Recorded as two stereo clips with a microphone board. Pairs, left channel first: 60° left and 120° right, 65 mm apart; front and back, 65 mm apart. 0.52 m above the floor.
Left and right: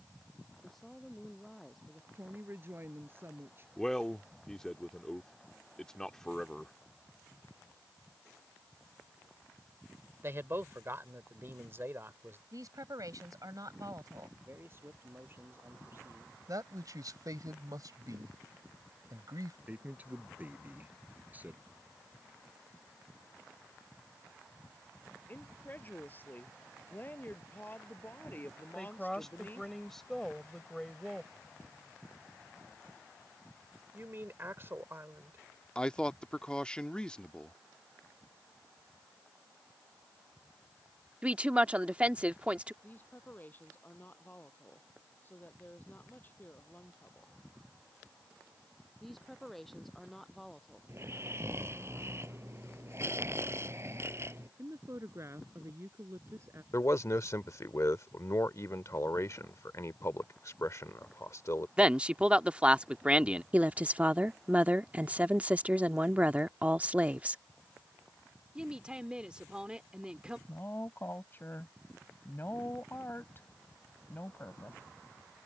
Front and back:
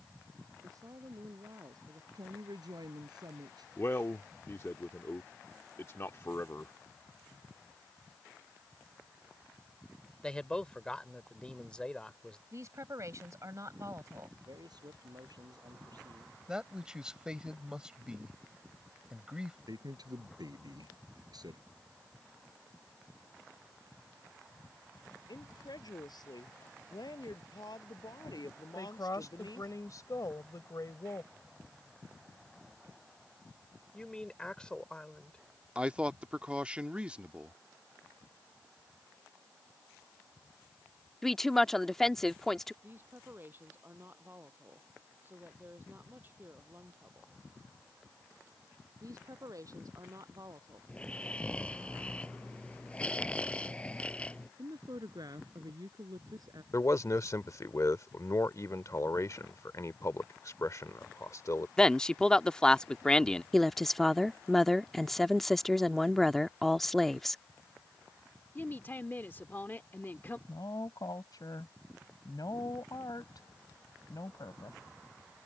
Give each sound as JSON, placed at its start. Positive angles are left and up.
{"t": 0.6, "sound": "a woman speaking", "azimuth_deg": 145}
{"t": 2.1, "sound": "a woman speaking", "azimuth_deg": -175}
{"t": 3.8, "sound": "a man speaking", "azimuth_deg": -15}
{"t": 10.2, "sound": "a man speaking", "azimuth_deg": -75}
{"t": 12.5, "sound": "a woman speaking", "azimuth_deg": -145}
{"t": 14.4, "sound": "a man speaking", "azimuth_deg": -175}
{"t": 16.5, "sound": "a man speaking", "azimuth_deg": -100}
{"t": 19.7, "sound": "a man speaking", "azimuth_deg": 175}
{"t": 25.3, "sound": "a woman speaking", "azimuth_deg": -5}
{"t": 28.8, "sound": "a woman speaking", "azimuth_deg": -25}
{"t": 33.9, "sound": "a woman speaking", "azimuth_deg": -75}
{"t": 35.8, "sound": "a man speaking", "azimuth_deg": 125}
{"t": 41.2, "sound": "a woman speaking", "azimuth_deg": -75}
{"t": 42.8, "sound": "a woman speaking", "azimuth_deg": 120}
{"t": 49.0, "sound": "a woman speaking", "azimuth_deg": 145}
{"t": 50.9, "sound": "snoring", "azimuth_deg": -70}
{"t": 54.6, "sound": "a woman speaking", "azimuth_deg": -165}
{"t": 56.7, "sound": "a man speaking", "azimuth_deg": 30}
{"t": 61.8, "sound": "a man speaking", "azimuth_deg": -65}
{"t": 63.5, "sound": "a woman speaking", "azimuth_deg": -80}
{"t": 68.5, "sound": "a woman speaking", "azimuth_deg": -50}
{"t": 70.5, "sound": "a woman speaking", "azimuth_deg": 5}